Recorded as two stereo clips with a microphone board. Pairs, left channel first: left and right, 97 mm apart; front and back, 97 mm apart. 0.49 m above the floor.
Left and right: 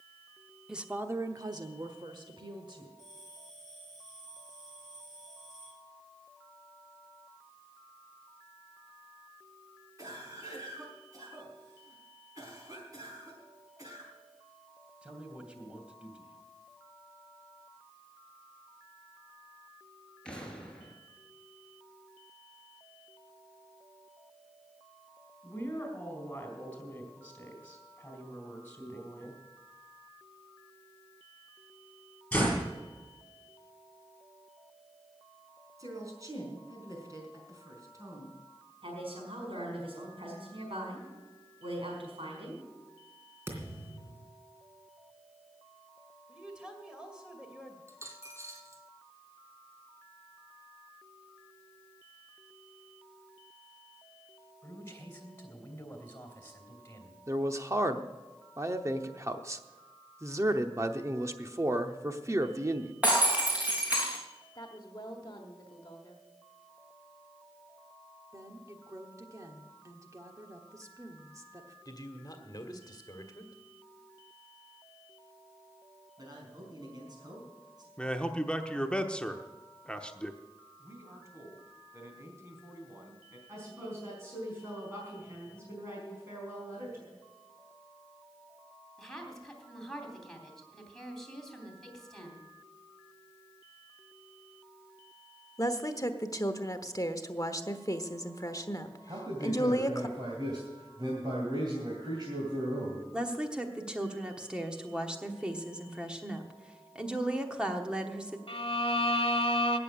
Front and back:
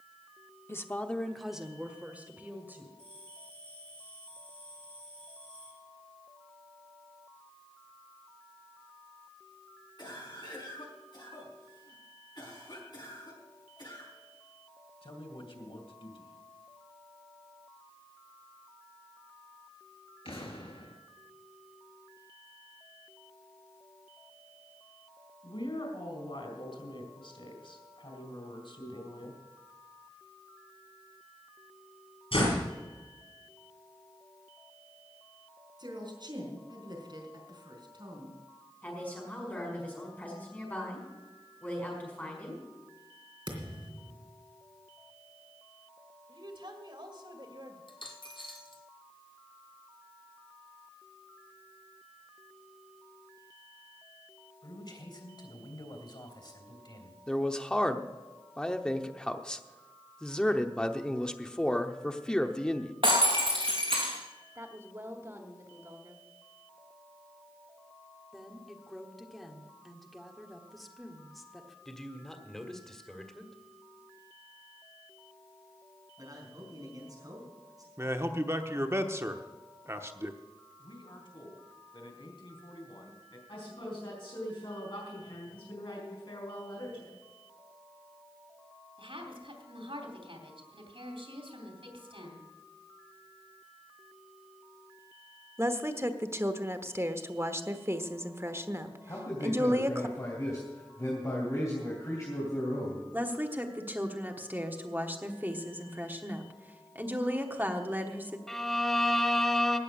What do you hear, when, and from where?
0.7 s a woman speaking: 10° right, 0.7 m; by 3.0 s 115° right, 1.9 m
3.0 s a bell: 5° left, 6 m
10.0 s a cough: 35° right, 5 m
15.0 s a man speaking: 10° right, 2.5 m
20.2 s an explosion: 10° left, 2.5 m
25.4 s a woman speaking: 20° left, 3.5 m
32.3 s a door slam: 10° left, 7 m
35.8 s a woman speaking: 145° right, 4 m
38.8 s a woman speaking: 75° right, 5.5 m
43.5 s a thud: 155° right, 3 m
46.3 s a woman speaking: 170° right, 2.5 m
47.9 s a dropped coin: 30° right, 1.9 m
54.6 s a man speaking: 25° left, 3 m
57.3 s a man speaking: 75° right, 0.8 m
63.0 s breaking glass: 165° right, 3.5 m
64.5 s a woman speaking: 135° left, 1.3 m
68.3 s a woman speaking: 90° right, 1.5 m
71.8 s a man speaking: 85° left, 1.6 m
76.2 s a man speaking: 135° right, 5 m
78.0 s a man speaking: 160° left, 0.9 m
80.8 s a man speaking: 30° right, 3.5 m
83.5 s a woman speaking: 30° right, 5 m
89.0 s a woman speaking: 175° left, 3 m
95.6 s a woman speaking: 130° left, 1.0 m
99.1 s a man speaking: 50° right, 3 m
103.1 s a woman speaking: 155° right, 1.2 m
108.5 s a violin: 85° left, 1.1 m